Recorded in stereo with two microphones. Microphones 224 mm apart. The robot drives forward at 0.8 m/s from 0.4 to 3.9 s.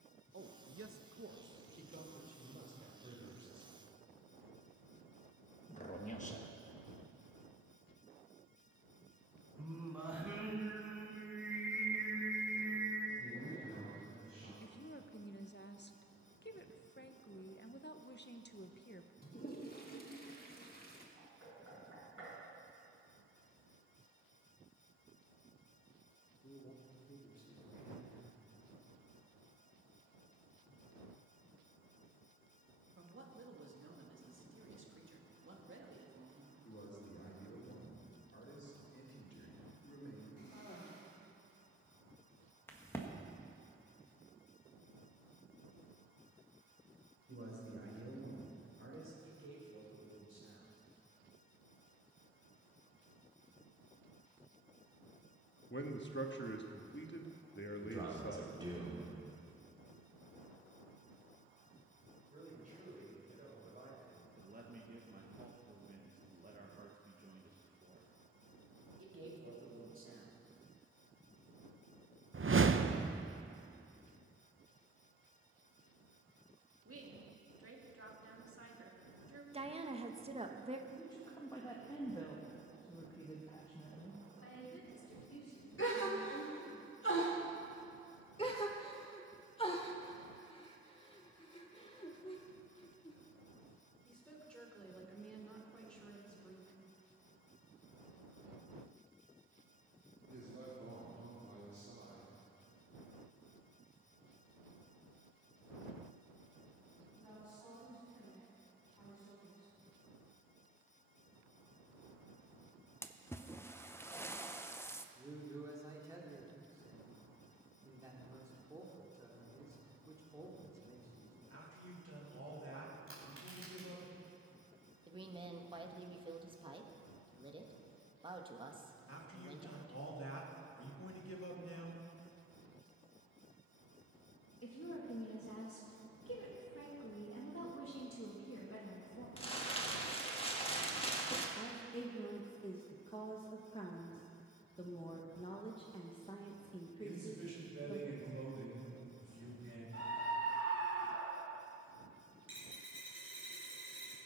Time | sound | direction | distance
0.3 | a man speaking | 60° right (ahead or behind) | 0.8 m
1.7 | a man speaking | 40° right (ahead or behind) | 2.5 m
5.7 | a man speaking | 30° left (ahead or behind) | 0.8 m
9.6 | singing | 5° right (ahead or behind) | 2 m
13.2 | a man speaking | 45° right (ahead or behind) | 5.5 m
14.6 | a woman speaking | 45° left (ahead or behind) | 0.7 m
19.2 | a toilet flushing | 40° left (ahead or behind) | 1.6 m
21.1 | knocking | 60° right (ahead or behind) | 6 m
26.4 | a man speaking | 35° left (ahead or behind) | 3 m
33.0 | a man speaking | 55° right (ahead or behind) | 1.8 m
36.6 | a man speaking | 50° left (ahead or behind) | 3 m
40.4 | a cough | 30° left (ahead or behind) | 2.5 m
42.7 | a crack | 10° left (ahead or behind) | 1.4 m
47.3 | a man speaking | 60° right (ahead or behind) | 3.5 m
49.2 | a man speaking | 60° right (ahead or behind) | 5 m
55.7 | a man speaking | 50° left (ahead or behind) | 1.2 m
57.8 | a man speaking | 20° right (ahead or behind) | 3 m
62.3 | a man speaking | 35° right (ahead or behind) | 5 m
64.4 | a man speaking | 35° right (ahead or behind) | 1.2 m
69.0 | a man speaking | 60° right (ahead or behind) | 3 m
72.3 | a whoosh | 60° right (ahead or behind) | 0.6 m
76.8 | a woman speaking | 70° right (ahead or behind) | 1.9 m
79.5 | a woman speaking | 25° right (ahead or behind) | 1.0 m
80.9 | a woman speaking | 15° left (ahead or behind) | 1.3 m
84.4 | a woman speaking | 45° left (ahead or behind) | 2.5 m
85.8 | a gasp | 55° left (ahead or behind) | 2 m
88.4 | a gasp | 25° left (ahead or behind) | 1.3 m
94.0 | a woman speaking | 5° left (ahead or behind) | 2.5 m
100.3 | a man speaking | 50° right (ahead or behind) | 2 m
107.1 | a woman speaking | 5° right (ahead or behind) | 6 m
113.0 | a splash | 10° left (ahead or behind) | 0.6 m
115.2 | a man speaking | 15° right (ahead or behind) | 2.5 m
121.5 | a man speaking | 80° right | 3.5 m
123.1 | crushing | 60° right (ahead or behind) | 3 m
125.1 | a woman speaking | 20° right (ahead or behind) | 1.3 m
129.1 | a man speaking | 70° left (ahead or behind) | 1.9 m
134.6 | a woman speaking | 65° left (ahead or behind) | 1.7 m
139.4 | crumpling | 25° left (ahead or behind) | 1.4 m
141.6 | a woman speaking | 20° left (ahead or behind) | 1.1 m
147.0 | a man speaking | 80° right | 5 m
149.9 | a scream | 80° right | 3 m
152.5 | a dropped coin | 60° right (ahead or behind) | 4 m